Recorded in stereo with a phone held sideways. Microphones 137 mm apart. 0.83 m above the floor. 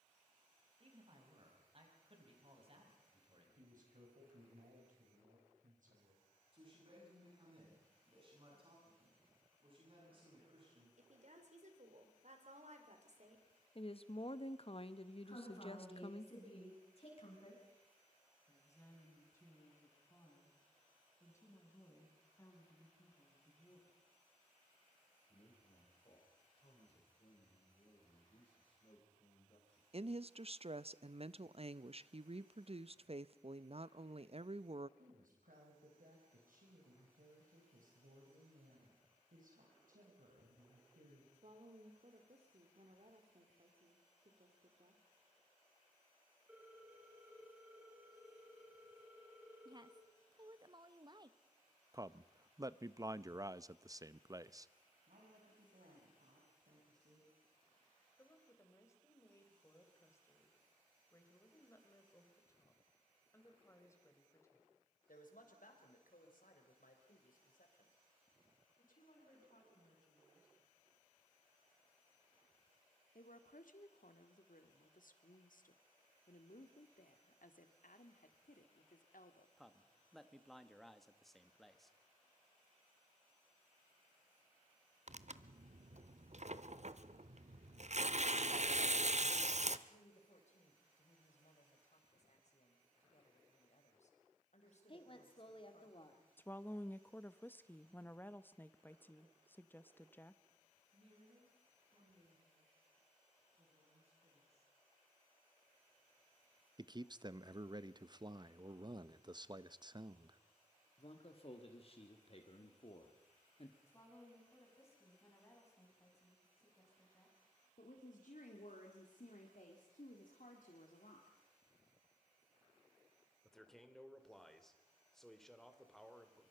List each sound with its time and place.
0.8 s a man speaking: 45° right (ahead or behind), 5.5 m
3.6 s a man speaking: 70° right (ahead or behind), 6.5 m
6.5 s a man speaking: 40° right (ahead or behind), 10 m
11.0 s a woman speaking: 60° right (ahead or behind), 3.5 m
13.8 s a woman speaking: 45° left (ahead or behind), 0.9 m
15.2 s a woman speaking: 45° left (ahead or behind), 8.5 m
18.5 s a woman speaking: 20° left (ahead or behind), 6 m
25.3 s a man speaking: 35° left (ahead or behind), 4.5 m
29.9 s a woman speaking: 45° right (ahead or behind), 0.5 m
35.0 s a woman speaking: 80° right, 4 m
41.3 s a woman speaking: 50° right (ahead or behind), 2 m
46.5 s a ringtone: 10° right (ahead or behind), 3.5 m
49.6 s a woman speaking: 30° right (ahead or behind), 0.9 m
51.9 s a man speaking: 25° right (ahead or behind), 0.5 m
55.1 s a woman speaking: 80° right, 5 m
58.2 s a woman speaking: 20° left (ahead or behind), 3.5 m
65.1 s a man speaking: 80° left, 4 m
68.8 s a woman speaking: 80° left, 7 m
73.2 s a woman speaking: 75° left (ahead or behind), 1.6 m
79.6 s a man speaking: centre (ahead or behind), 1.4 m
85.1 s tearing paper: 55° right (ahead or behind), 0.8 m
89.9 s a woman speaking: 60° left (ahead or behind), 4 m
94.9 s a woman speaking: 40° left (ahead or behind), 2.5 m
96.4 s a woman speaking: 15° left (ahead or behind), 0.7 m
100.9 s a woman speaking: 50° right (ahead or behind), 7.5 m
106.8 s a man speaking: 30° right (ahead or behind), 0.6 m
111.0 s a man speaking: 45° left (ahead or behind), 1.6 m
113.9 s a woman speaking: 20° left (ahead or behind), 7 m
117.8 s a woman speaking: 70° left (ahead or behind), 2.5 m
123.4 s a man speaking: 5° left (ahead or behind), 2.5 m